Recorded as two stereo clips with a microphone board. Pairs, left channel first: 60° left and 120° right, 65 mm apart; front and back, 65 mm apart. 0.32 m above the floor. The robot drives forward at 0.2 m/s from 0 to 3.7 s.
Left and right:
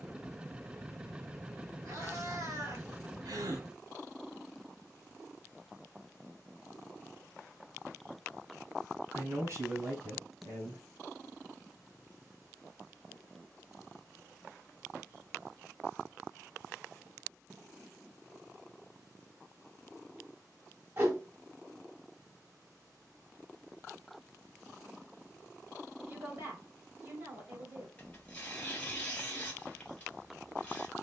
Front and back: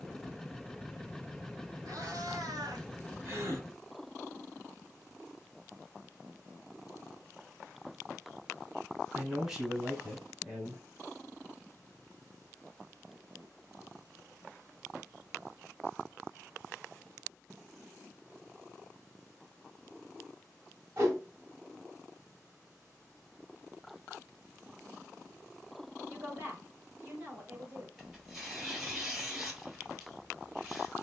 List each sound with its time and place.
1.9 s a cat meowing: 155° right, 1.1 m; by 2.9 s 160° right, 1.3 m
3.2 s a gasp: 130° right, 0.9 m; by 3.7 s 135° right, 1.0 m
9.1 s a man speaking: 100° right, 1.3 m
21.0 s a whoosh: 160° right, 2.0 m
26.0 s a woman speaking: 145° right, 1.1 m
28.0 s tearing paper: 105° left, 1.4 m